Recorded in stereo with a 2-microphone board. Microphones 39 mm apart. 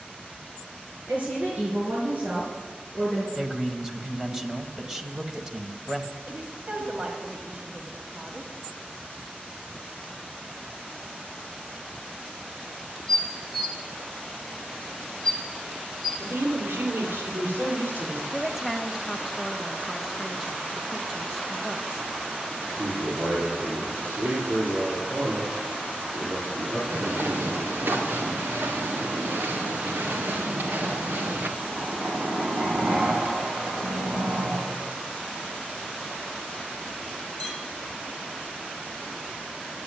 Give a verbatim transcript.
Is he the evil one himself? Or the... Their greetings were conventional, but she looked at him, breathless. It is so delightful that you should visit our cottage. We returned half slowly past furniture, pictures, and books.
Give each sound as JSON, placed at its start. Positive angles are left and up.
{"t": 1.1, "sound": "a woman speaking", "side_deg": -50, "distance_m": 4.5}
{"t": 3.4, "sound": "a man speaking", "side_deg": -15, "distance_m": 1.5}
{"t": 6.3, "sound": "a woman speaking", "side_deg": -35, "distance_m": 1.8}
{"t": 13.1, "sound": "dishes clattering", "side_deg": 5, "distance_m": 3.5}
{"t": 16.2, "sound": "a woman speaking", "side_deg": -80, "distance_m": 6.5}
{"t": 18.3, "sound": "a woman speaking", "side_deg": -10, "distance_m": 1.0}
{"t": 22.5, "sound": "a man speaking", "side_deg": -75, "distance_m": 6.5}
{"t": 26.9, "sound": "footsteps", "side_deg": -85, "distance_m": 4.0}
{"t": 31.6, "sound": "a zipper", "side_deg": -70, "distance_m": 6.5}
{"t": 37.4, "sound": "a clink", "side_deg": -10, "distance_m": 3.5}